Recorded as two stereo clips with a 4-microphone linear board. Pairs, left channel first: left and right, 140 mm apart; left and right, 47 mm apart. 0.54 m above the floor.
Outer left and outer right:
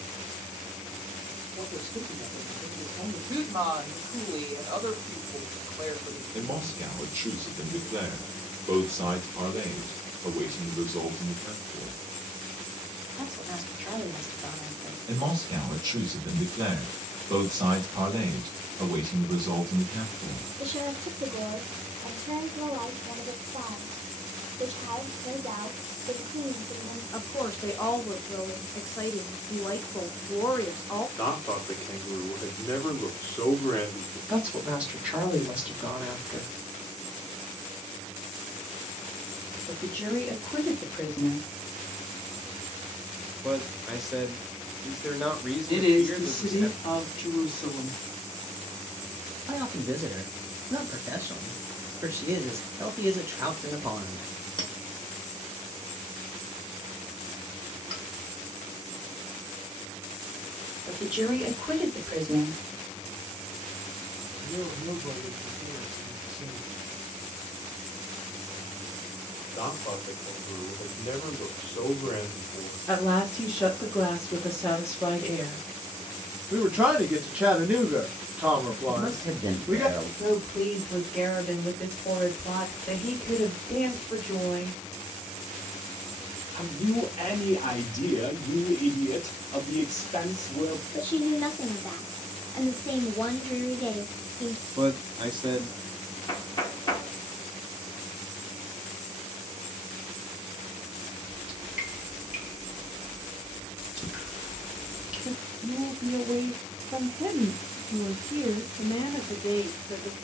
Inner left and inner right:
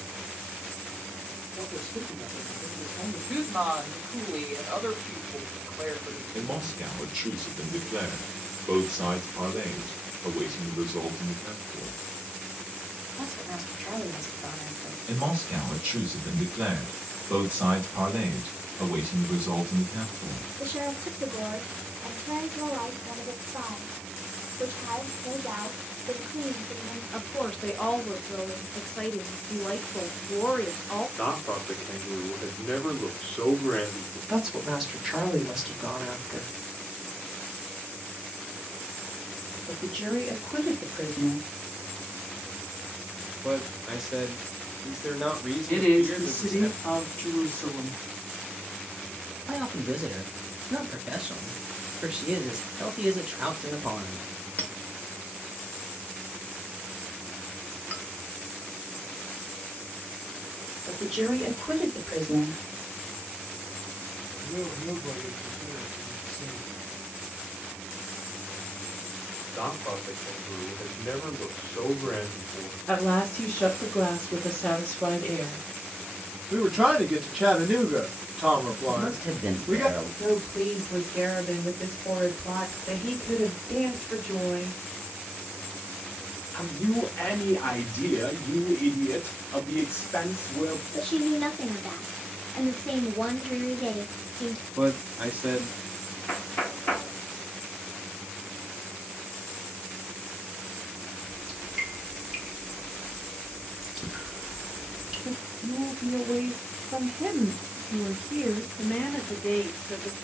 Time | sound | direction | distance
1.6 | a man speaking | 5° right (ahead or behind) | 2 m
3.3 | a woman speaking | 30° right (ahead or behind) | 1.0 m
6.3 | a man speaking | 15° right (ahead or behind) | 1.6 m
13.2 | a woman speaking | 5° right (ahead or behind) | 1.1 m
15.1 | a man speaking | 30° right (ahead or behind) | 1.5 m
20.6 | a woman speaking | 50° right (ahead or behind) | 1.3 m
27.1 | a woman speaking | 20° left (ahead or behind) | 0.7 m
31.2 | a man speaking | 20° left (ahead or behind) | 1.1 m
34.3 | a woman speaking | 10° right (ahead or behind) | 1.2 m
39.7 | a woman speaking | 10° left (ahead or behind) | 1.5 m
43.4 | a man speaking | centre (ahead or behind) | 0.7 m
45.7 | a woman speaking | 35° left (ahead or behind) | 1.6 m
49.5 | a man speaking | 20° right (ahead or behind) | 0.7 m
54.6 | a clink | 35° left (ahead or behind) | 0.9 m
60.9 | a woman speaking | 5° right (ahead or behind) | 2 m
64.4 | a man speaking | 5° right (ahead or behind) | 2.5 m
69.5 | a man speaking | 40° left (ahead or behind) | 1.6 m
72.9 | a woman speaking | 20° left (ahead or behind) | 1.0 m
76.5 | a man speaking | 10° right (ahead or behind) | 0.7 m
78.9 | a man speaking | 20° right (ahead or behind) | 0.7 m
80.2 | a woman speaking | 5° left (ahead or behind) | 1.9 m
86.5 | a man speaking | 60° left (ahead or behind) | 1.4 m
90.9 | a woman speaking | 15° left (ahead or behind) | 0.6 m
94.8 | a man speaking | 30° right (ahead or behind) | 0.7 m
96.3 | knocking | 30° left (ahead or behind) | 1.1 m
101.2 | dripping | 10° right (ahead or behind) | 1.1 m
105.2 | a woman speaking | 20° right (ahead or behind) | 0.7 m
108.8 | a woman speaking | 35° left (ahead or behind) | 0.7 m